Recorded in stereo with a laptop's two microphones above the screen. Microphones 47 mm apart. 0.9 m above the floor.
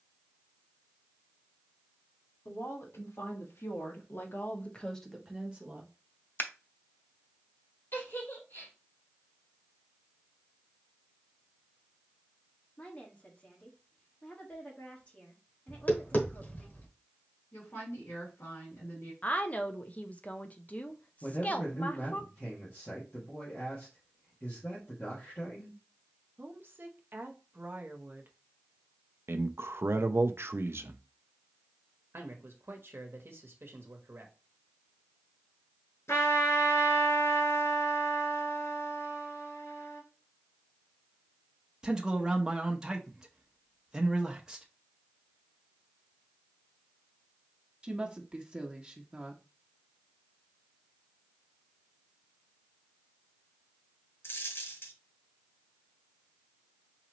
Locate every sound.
2.5 s a woman speaking: 75° left (ahead or behind), 2 m; by 5.9 s 35° right (ahead or behind), 1.2 m
6.4 s scissors: 50° left (ahead or behind), 0.8 m
7.9 s a giggle: 50° left (ahead or behind), 2.5 m
12.8 s a woman speaking: 30° left (ahead or behind), 1.3 m
15.7 s tapping: 40° left (ahead or behind), 1.0 m
17.5 s a woman speaking: 65° left (ahead or behind), 2 m
19.2 s a woman speaking: 30° left (ahead or behind), 0.5 m
21.2 s a man speaking: 45° left (ahead or behind), 1.3 m
26.4 s a woman speaking: 50° right (ahead or behind), 0.7 m
29.3 s a man speaking: 60° right (ahead or behind), 0.5 m
32.1 s a man speaking: 60° right (ahead or behind), 1.1 m
36.1 s a trumpet: 75° left (ahead or behind), 2.5 m
41.8 s a man speaking: 15° right (ahead or behind), 0.8 m
47.8 s a woman speaking: 25° right (ahead or behind), 1.0 m
54.2 s a dropped coin: 65° left (ahead or behind), 1.8 m